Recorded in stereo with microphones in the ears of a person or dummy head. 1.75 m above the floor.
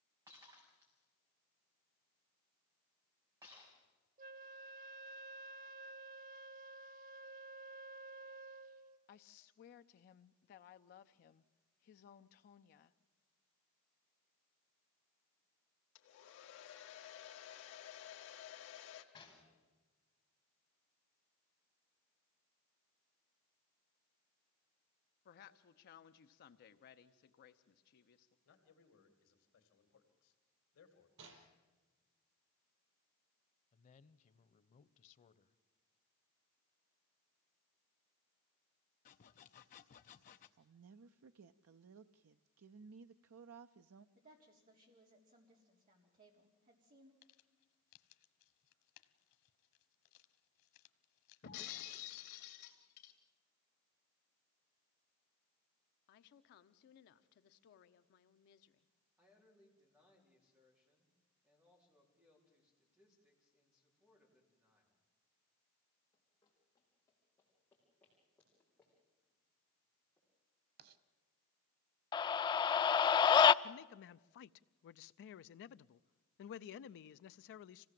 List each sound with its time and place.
0.3 s breaking glass: 20° right (ahead or behind), 6 m
4.2 s a flute: 45° right (ahead or behind), 0.8 m
9.1 s a woman speaking: 40° left (ahead or behind), 0.6 m
15.9 s a hair dryer: 70° left (ahead or behind), 1.7 m
19.1 s knocking: 25° left (ahead or behind), 6 m
25.2 s a woman speaking: 45° left (ahead or behind), 1.0 m
28.4 s a man speaking: 85° left, 2.5 m
31.2 s knocking: 70° right (ahead or behind), 4 m
33.7 s a man speaking: 40° left (ahead or behind), 0.9 m
39.0 s sawing: 30° left (ahead or behind), 0.7 m
40.6 s a woman speaking: 80° right, 0.5 m
44.1 s a woman speaking: 45° right (ahead or behind), 3.5 m
47.2 s crumpling: 60° left (ahead or behind), 1.2 m
51.4 s breaking glass: 55° left (ahead or behind), 3 m
56.1 s a woman speaking: 55° left (ahead or behind), 0.9 m
59.2 s a man speaking: 10° right (ahead or behind), 4.5 m
66.1 s running footsteps: 20° left (ahead or behind), 4.5 m; by 70.2 s 5° left (ahead or behind), 10.5 m
70.8 s writing: 55° right (ahead or behind), 1.2 m
72.1 s a scream: 25° left (ahead or behind), 0.5 m
73.6 s a man speaking: 60° left (ahead or behind), 0.5 m